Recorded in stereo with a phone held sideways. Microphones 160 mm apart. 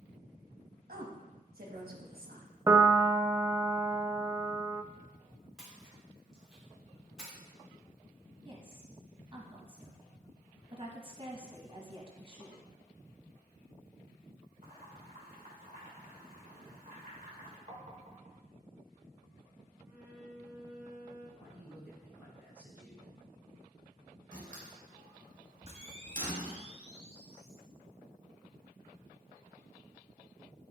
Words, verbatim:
Oh, so it goes with the side. Yes, I thought so. But I could scarcely as yet be sure.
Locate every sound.
0.9 s a woman speaking: 70° right (ahead or behind), 1.5 m
2.7 s a piano: 20° right (ahead or behind), 0.5 m
5.6 s a splash: 5° right (ahead or behind), 2.5 m
8.4 s a woman speaking: 30° right (ahead or behind), 1.3 m
14.6 s boiling: 55° right (ahead or behind), 2.5 m
17.7 s tapping: 45° right (ahead or behind), 1.2 m
19.9 s a violin: 15° right (ahead or behind), 2 m
21.4 s a man speaking: 10° right (ahead or behind), 3.5 m
24.3 s a door slam: 55° right (ahead or behind), 3 m
25.7 s a camera shutter: 40° right (ahead or behind), 1.3 m